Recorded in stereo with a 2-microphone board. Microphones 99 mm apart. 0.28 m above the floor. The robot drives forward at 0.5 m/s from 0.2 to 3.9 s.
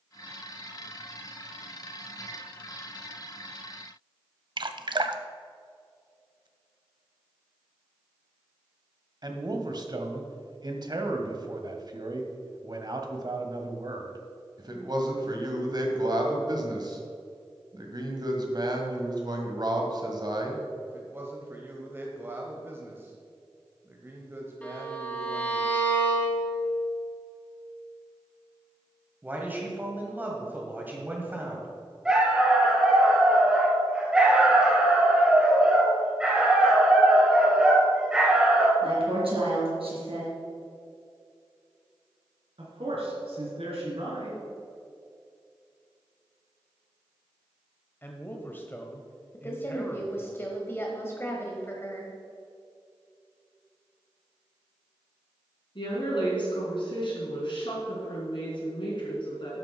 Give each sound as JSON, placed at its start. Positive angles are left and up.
{"t": 4.6, "sound": "dripping", "side_deg": -50, "distance_m": 0.6}
{"t": 9.2, "sound": "a man speaking", "side_deg": -45, "distance_m": 1.2}
{"t": 14.6, "sound": "a man speaking", "side_deg": -45, "distance_m": 1.6}
{"t": 20.8, "sound": "a man speaking", "side_deg": -25, "distance_m": 1.1}
{"t": 24.6, "sound": "a violin", "side_deg": 15, "distance_m": 1.8}
{"t": 29.2, "sound": "a man speaking", "side_deg": -20, "distance_m": 1.9}
{"t": 32.0, "sound": "a dog barking", "side_deg": -10, "distance_m": 1.7}
{"t": 38.8, "sound": "a woman speaking", "side_deg": -70, "distance_m": 4.0}
{"t": 42.6, "sound": "a man speaking", "side_deg": -75, "distance_m": 3.5}
{"t": 48.0, "sound": "a man speaking", "side_deg": 20, "distance_m": 1.0}
{"t": 49.3, "sound": "a woman speaking", "side_deg": 25, "distance_m": 1.4}
{"t": 55.8, "sound": "a woman speaking", "side_deg": 55, "distance_m": 3.5}